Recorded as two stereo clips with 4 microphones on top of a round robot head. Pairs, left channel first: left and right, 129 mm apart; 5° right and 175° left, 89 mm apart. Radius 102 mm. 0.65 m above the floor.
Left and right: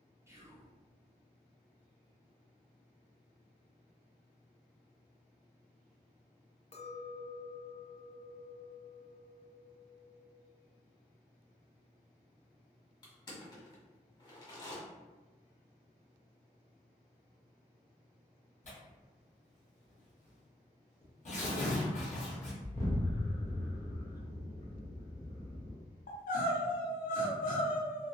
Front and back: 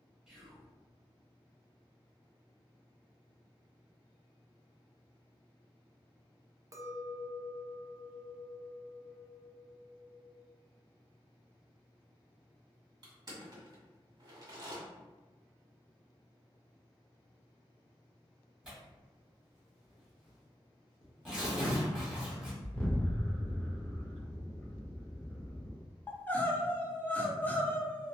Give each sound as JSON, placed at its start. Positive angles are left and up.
{"t": 0.3, "sound": "whispering", "azimuth_deg": -110, "distance_m": 1.0}
{"t": 6.7, "sound": "a clink", "azimuth_deg": 125, "distance_m": 0.6}
{"t": 13.0, "sound": "crushing", "azimuth_deg": 140, "distance_m": 1.7}
{"t": 18.6, "sound": "tearing paper", "azimuth_deg": 95, "distance_m": 1.8}
{"t": 22.6, "sound": "an explosion", "azimuth_deg": 55, "distance_m": 1.1}
{"t": 26.1, "sound": "crying", "azimuth_deg": 70, "distance_m": 0.6}